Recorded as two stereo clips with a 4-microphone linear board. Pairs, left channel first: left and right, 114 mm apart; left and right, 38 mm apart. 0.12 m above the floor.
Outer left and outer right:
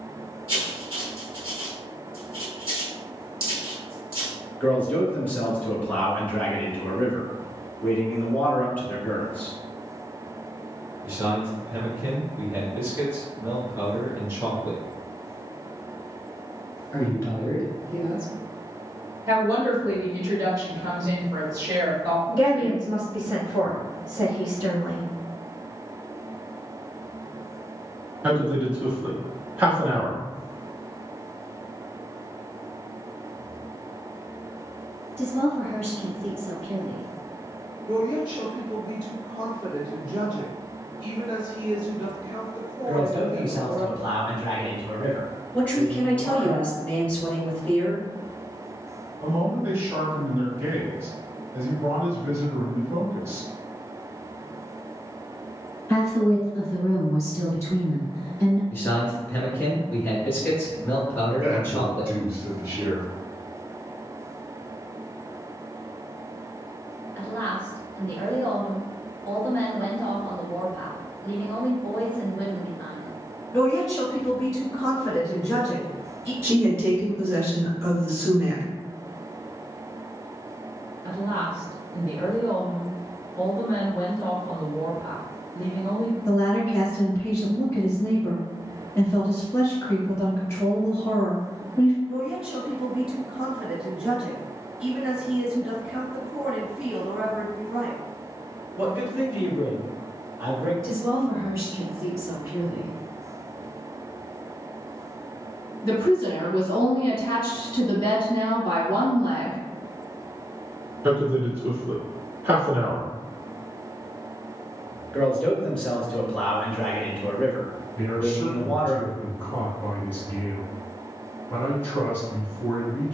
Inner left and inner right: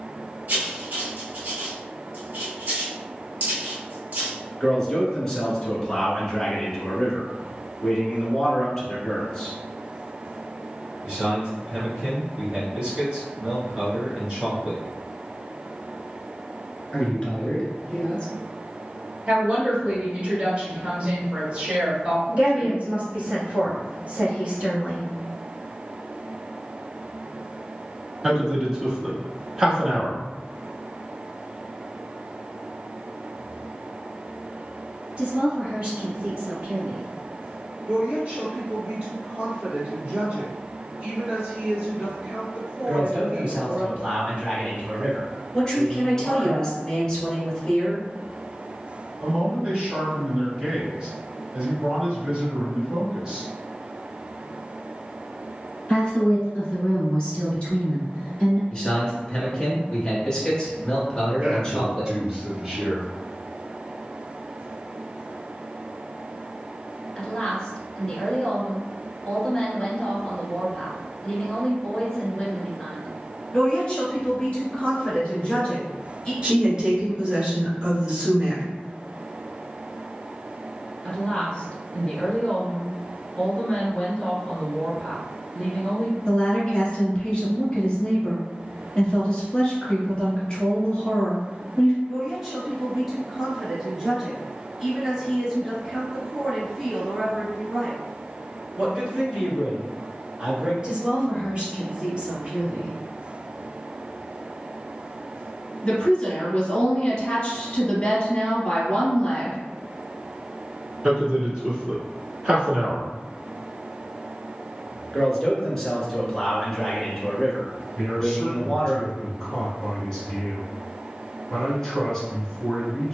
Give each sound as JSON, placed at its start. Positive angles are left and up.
{"t": 0.5, "sound": "writing", "side_deg": -55, "distance_m": 1.2}
{"t": 4.6, "sound": "a man speaking", "side_deg": 15, "distance_m": 1.1}
{"t": 11.0, "sound": "a man speaking", "side_deg": -25, "distance_m": 2.0}
{"t": 16.9, "sound": "a man speaking", "side_deg": 30, "distance_m": 1.2}
{"t": 19.3, "sound": "a woman speaking", "side_deg": -35, "distance_m": 1.6}
{"t": 22.3, "sound": "a woman speaking", "side_deg": -30, "distance_m": 1.8}
{"t": 28.2, "sound": "a man speaking", "side_deg": -15, "distance_m": 1.2}
{"t": 35.2, "sound": "a woman speaking", "side_deg": -30, "distance_m": 1.4}
{"t": 37.9, "sound": "a woman speaking", "side_deg": -45, "distance_m": 1.5}
{"t": 42.9, "sound": "a man speaking", "side_deg": -35, "distance_m": 1.9}
{"t": 45.5, "sound": "a woman speaking", "side_deg": 15, "distance_m": 1.4}
{"t": 49.2, "sound": "a man speaking", "side_deg": -25, "distance_m": 1.6}
{"t": 55.9, "sound": "a woman speaking", "side_deg": 30, "distance_m": 1.5}
{"t": 58.7, "sound": "a man speaking", "side_deg": 20, "distance_m": 1.1}
{"t": 61.3, "sound": "a man speaking", "side_deg": -20, "distance_m": 1.8}
{"t": 67.2, "sound": "a woman speaking", "side_deg": 20, "distance_m": 1.1}
{"t": 73.5, "sound": "a woman speaking", "side_deg": 25, "distance_m": 1.5}
{"t": 76.4, "sound": "a woman speaking", "side_deg": -25, "distance_m": 1.3}
{"t": 81.0, "sound": "a woman speaking", "side_deg": 30, "distance_m": 1.3}
{"t": 86.2, "sound": "a woman speaking", "side_deg": 25, "distance_m": 1.2}
{"t": 92.1, "sound": "a woman speaking", "side_deg": -10, "distance_m": 1.3}
{"t": 98.8, "sound": "a man speaking", "side_deg": -25, "distance_m": 1.9}
{"t": 100.8, "sound": "a woman speaking", "side_deg": -30, "distance_m": 1.4}
{"t": 105.8, "sound": "a woman speaking", "side_deg": 30, "distance_m": 1.2}
{"t": 111.0, "sound": "a man speaking", "side_deg": -25, "distance_m": 1.3}
{"t": 115.1, "sound": "a man speaking", "side_deg": 10, "distance_m": 1.1}
{"t": 118.0, "sound": "a man speaking", "side_deg": 20, "distance_m": 1.3}